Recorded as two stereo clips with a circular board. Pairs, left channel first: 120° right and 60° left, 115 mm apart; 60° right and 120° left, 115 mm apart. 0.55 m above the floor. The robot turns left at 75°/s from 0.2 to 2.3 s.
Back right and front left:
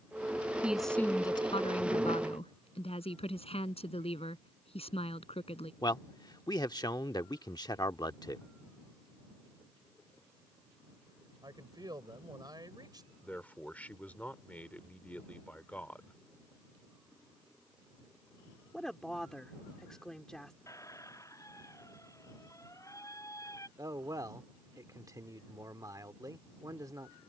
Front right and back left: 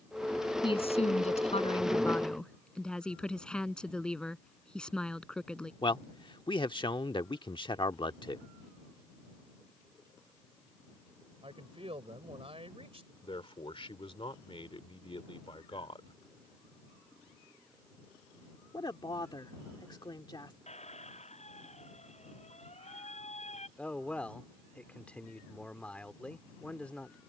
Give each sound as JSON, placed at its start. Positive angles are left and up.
{"t": 0.6, "sound": "a woman speaking", "azimuth_deg": -15}
{"t": 5.8, "sound": "a man speaking", "azimuth_deg": -85}
{"t": 11.4, "sound": "a man speaking", "azimuth_deg": 105}
{"t": 13.2, "sound": "a man speaking", "azimuth_deg": -45}
{"t": 18.7, "sound": "a woman speaking", "azimuth_deg": -35}
{"t": 20.7, "sound": "a squeak", "azimuth_deg": -60}
{"t": 23.8, "sound": "a man speaking", "azimuth_deg": 15}